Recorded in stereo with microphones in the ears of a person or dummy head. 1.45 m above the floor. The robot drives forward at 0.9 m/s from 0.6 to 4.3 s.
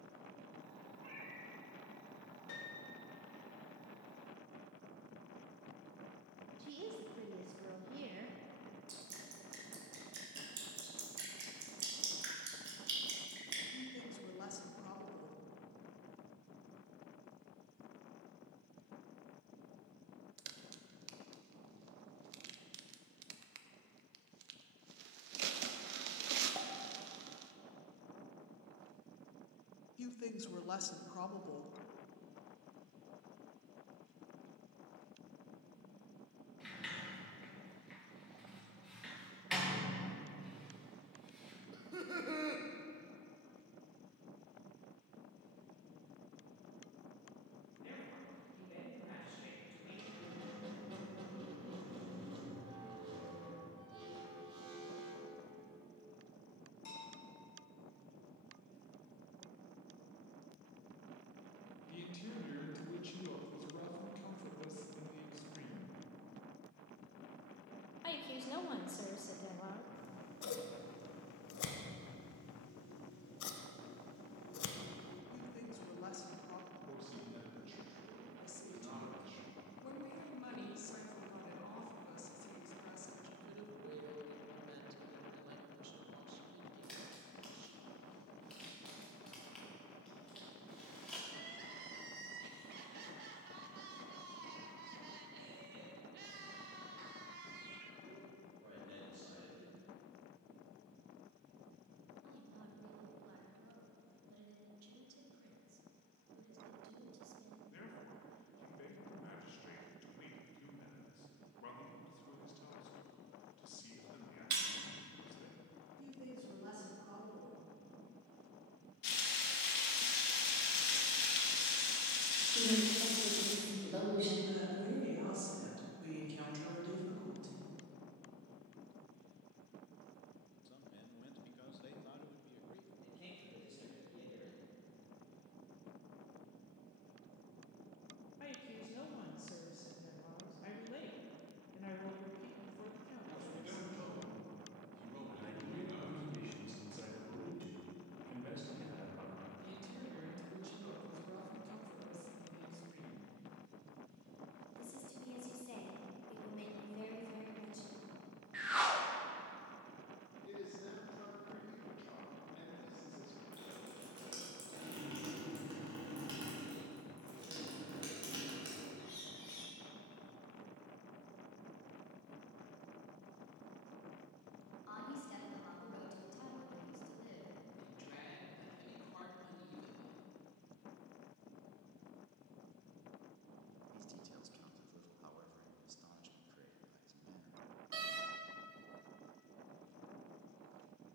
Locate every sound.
1.0 s a cat meowing: 30° right (ahead or behind), 2.5 m; by 1.5 s 25° right (ahead or behind), 3 m
2.5 s a piano: 75° left (ahead or behind), 1.6 m; by 3.0 s 70° left (ahead or behind), 1.6 m
6.6 s a woman speaking: 55° right (ahead or behind), 0.6 m
8.9 s dripping: 50° right (ahead or behind), 1.5 m
13.7 s a woman speaking: 75° left (ahead or behind), 0.9 m
20.4 s a crack: 65° right (ahead or behind), 0.6 m
26.6 s a pop: 10° right (ahead or behind), 0.8 m
30.0 s a woman speaking: 85° left, 0.6 m
36.6 s a sliding door: 5° right (ahead or behind), 1.4 m
41.7 s laughter: 15° right (ahead or behind), 0.8 m
47.8 s a man speaking: 35° left (ahead or behind), 2.5 m
49.9 s a squeak: 30° right (ahead or behind), 1.4 m
56.9 s a bell: 55° left (ahead or behind), 3 m
61.9 s a man speaking: 40° left (ahead or behind), 1.5 m
68.0 s a woman speaking: 15° left (ahead or behind), 0.8 m
70.0 s scissors: 70° left (ahead or behind), 0.8 m
75.3 s a woman speaking: 65° left (ahead or behind), 1.0 m
76.7 s a man speaking: 35° right (ahead or behind), 1.2 m
78.4 s a woman speaking: 80° left, 1.7 m
83.2 s a woman speaking: 80° right, 1.2 m
86.8 s a crack: centre (ahead or behind), 2 m
91.3 s crying: 60° right (ahead or behind), 0.9 m
98.0 s a man speaking: 30° right (ahead or behind), 3.5 m
102.2 s a woman speaking: 85° right, 1.1 m
107.7 s a man speaking: 65° left (ahead or behind), 1.6 m
114.5 s breaking glass: 55° right (ahead or behind), 1.5 m
116.0 s a woman speaking: 60° right (ahead or behind), 2.5 m
119.0 s frying: 55° left (ahead or behind), 1.5 m
122.5 s a woman speaking: 20° right (ahead or behind), 3.5 m
124.5 s a woman speaking: 80° right, 3.5 m
130.7 s a man speaking: 45° left (ahead or behind), 0.6 m
133.0 s a man speaking: 15° left (ahead or behind), 3 m
138.4 s a woman speaking: 45° left (ahead or behind), 0.6 m
143.2 s a man speaking: 50° right (ahead or behind), 2.5 m
145.3 s a man speaking: 15° right (ahead or behind), 2.5 m
149.6 s a man speaking: 75° right (ahead or behind), 1.9 m
154.8 s a woman speaking: 45° left (ahead or behind), 1.5 m
158.5 s a whoosh: 10° right (ahead or behind), 0.9 m
160.4 s a woman speaking: 30° left (ahead or behind), 2.5 m
163.5 s dripping: 20° right (ahead or behind), 1.3 m
169.0 s a bird: 10° left (ahead or behind), 1.7 m
174.9 s a woman speaking: 75° left (ahead or behind), 2 m
177.8 s a woman speaking: 70° left (ahead or behind), 1.5 m
183.9 s a man speaking: 75° right (ahead or behind), 0.8 m
187.9 s a door slam: 25° right (ahead or behind), 0.7 m